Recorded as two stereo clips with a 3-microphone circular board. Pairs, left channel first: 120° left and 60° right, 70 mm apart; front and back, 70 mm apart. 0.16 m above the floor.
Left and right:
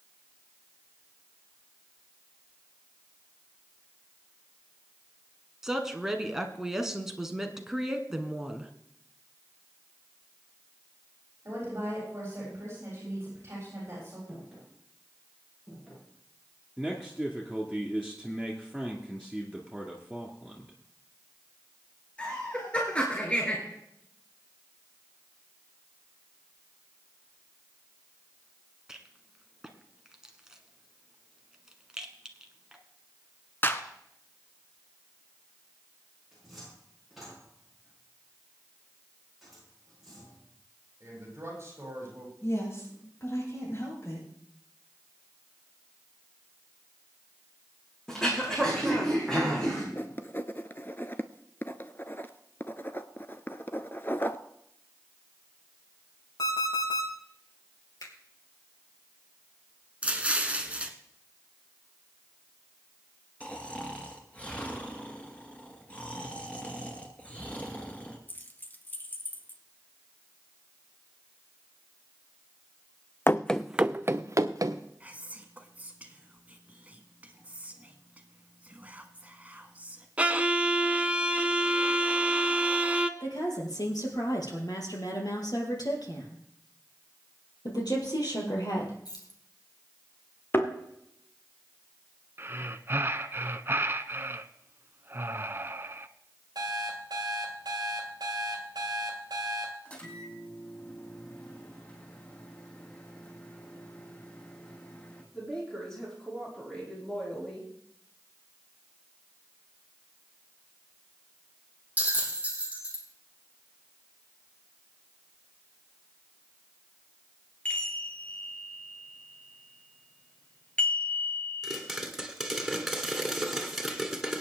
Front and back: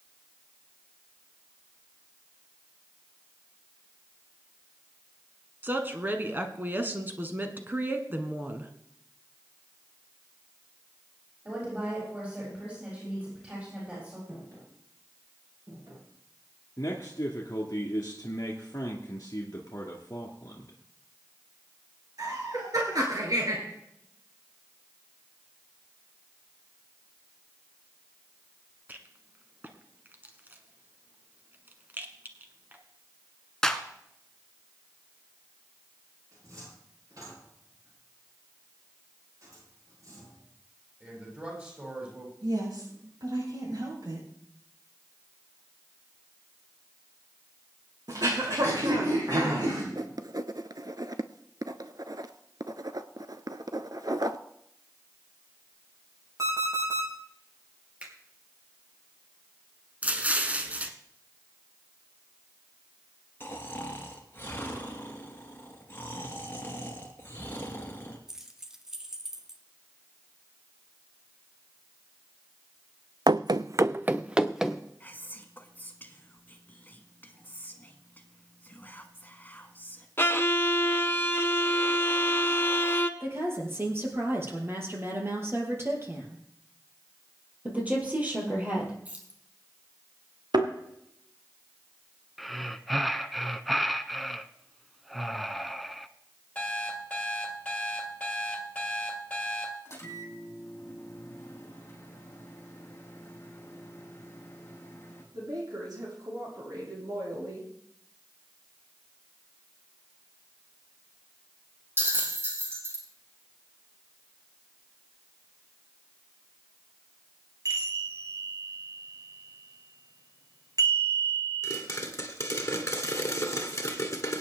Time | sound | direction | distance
5.6 | a woman speaking | 140° right | 1.5 m
11.4 | a woman speaking | 110° right | 7.5 m
14.3 | footsteps | 140° right | 9 m
16.8 | a man speaking | 35° left | 1.9 m
22.2 | laughter | 170° right | 2.5 m
28.9 | a rattle | 135° right | 1.4 m
33.6 | a clap | 80° left | 1.1 m
36.3 | a cupboard door | 150° right | 9.5 m
41.0 | a man speaking | 110° right | 7.5 m
42.4 | a woman speaking | 170° left | 6 m
48.1 | throat clearing | 160° right | 5 m
50.0 | writing | 175° left | 0.7 m
56.4 | an alarm clock | 145° left | 7 m
58.0 | a finger snap | 110° left | 3 m
60.0 | an explosion | 120° right | 1.1 m
63.4 | snoring | 55° left | 2 m
68.3 | keys jangling | 110° left | 1.1 m
73.3 | running footsteps | 175° left | 0.5 m
75.0 | whispering | 20° right | 1.5 m
80.2 | a violin | 5° right | 0.8 m
83.2 | a woman speaking | 130° left | 4 m
87.7 | a woman speaking | 115° left | 3.5 m
89.0 | keys jangling | 110° left | 2.5 m
90.5 | a thud | straight behind | 3 m
92.4 | breathing | 90° right | 0.6 m
96.5 | an alarm clock | 75° right | 1.9 m
99.8 | a microwave | 55° left | 5 m
105.3 | a woman speaking | 160° right | 6.5 m
112.0 | a bell | 125° right | 4 m
117.7 | a chime | 165° right | 2.5 m
121.6 | a pop | 25° left | 2 m